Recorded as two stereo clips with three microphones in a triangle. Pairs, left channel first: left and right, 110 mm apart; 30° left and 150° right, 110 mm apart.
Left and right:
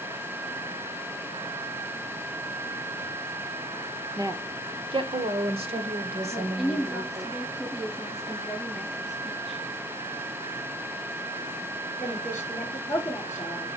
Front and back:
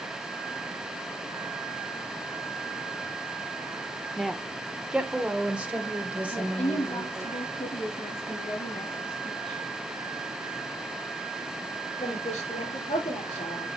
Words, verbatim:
Ja. Get below and start your descending. Any possible copiousness in driving records speech. Then a fish connect the coconut shell.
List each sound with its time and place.
4.2 s a woman speaking: 55° right, 1.2 m; by 7.3 s 75° right, 3.5 m
6.3 s a woman speaking: straight ahead, 6.5 m
12.0 s a woman speaking: 15° left, 7 m